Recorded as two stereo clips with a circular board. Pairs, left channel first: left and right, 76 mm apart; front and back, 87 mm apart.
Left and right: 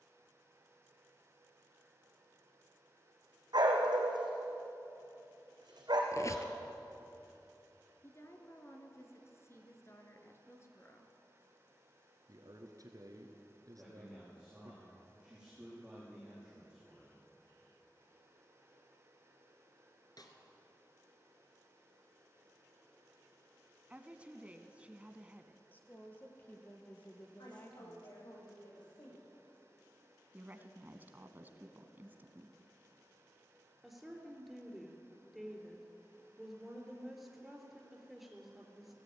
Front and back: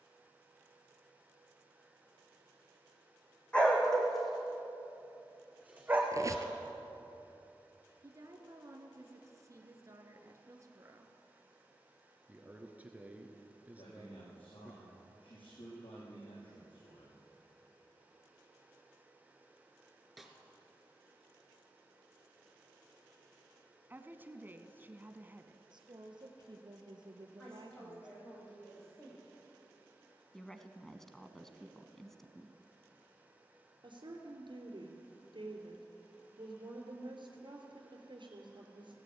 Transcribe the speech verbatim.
He died while on a visit to see his daughter at Hillsborough. Stepping outside, she stood by the entranceway. Every two days she had a headache. Scores of people visited the lighthouse hoping for sleep. He recognized all those people instantly. A certain Duty, David, was one of the most trusted officials of the state.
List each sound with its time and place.
3.5 s a dog barking: 75° right, 3.5 m; by 6.0 s 110° right, 4.5 m
6.1 s a squeak: 130° left, 1.6 m
8.0 s a woman speaking: 135° left, 2.5 m
12.3 s a man speaking: 110° right, 2.5 m
13.8 s a man speaking: 10° right, 7.5 m
20.2 s a snare drum: 90° left, 2 m
23.9 s a woman speaking: 145° right, 1.2 m
25.7 s a woman speaking: 155° left, 3 m
27.4 s a woman speaking: 80° left, 9 m
30.3 s a woman speaking: 80° right, 1.3 m
33.8 s a woman speaking: straight behind, 3.5 m